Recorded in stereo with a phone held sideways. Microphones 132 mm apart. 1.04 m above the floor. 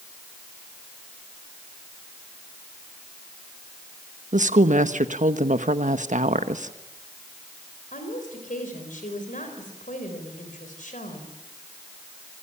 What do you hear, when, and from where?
4.3 s a woman speaking: 70° right (ahead or behind), 1.2 m
7.9 s a woman speaking: 85° left, 4 m